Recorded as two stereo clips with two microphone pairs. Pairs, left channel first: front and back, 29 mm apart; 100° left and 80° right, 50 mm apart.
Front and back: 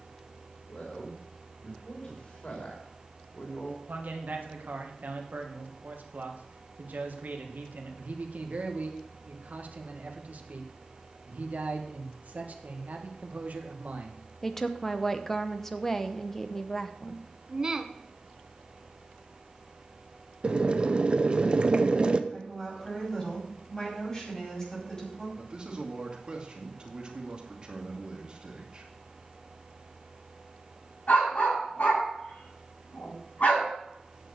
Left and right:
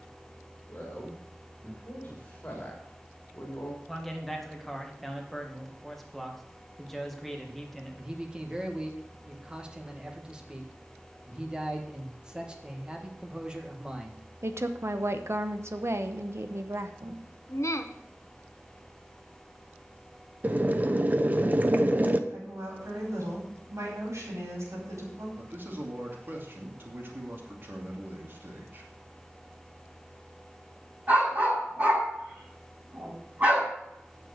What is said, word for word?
Well, before the fact, when upon getting back to the car, he found it burdened with quartz blocks that Joe's greed had heaped in it. He became very weak. It cost him an effort to speak. He died in such a happy composure of mind. They took my white garments away and gave me black ones. No. I go out very little. My notion is that the diploma... This is a large question to which we must return at a later stage.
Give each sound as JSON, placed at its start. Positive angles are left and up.
{"t": 0.7, "sound": "a man speaking", "azimuth_deg": 50, "distance_m": 3.0}
{"t": 3.9, "sound": "a man speaking", "azimuth_deg": -170, "distance_m": 1.9}
{"t": 8.0, "sound": "a man speaking", "azimuth_deg": -150, "distance_m": 1.6}
{"t": 14.4, "sound": "a woman speaking", "azimuth_deg": -75, "distance_m": 1.0}
{"t": 17.5, "sound": "a woman speaking", "azimuth_deg": 115, "distance_m": 1.1}
{"t": 20.4, "sound": "boiling", "azimuth_deg": -125, "distance_m": 0.7}
{"t": 22.3, "sound": "a woman speaking", "azimuth_deg": -65, "distance_m": 4.5}
{"t": 25.4, "sound": "a man speaking", "azimuth_deg": -120, "distance_m": 2.5}
{"t": 31.1, "sound": "a dog barking", "azimuth_deg": -20, "distance_m": 7.0}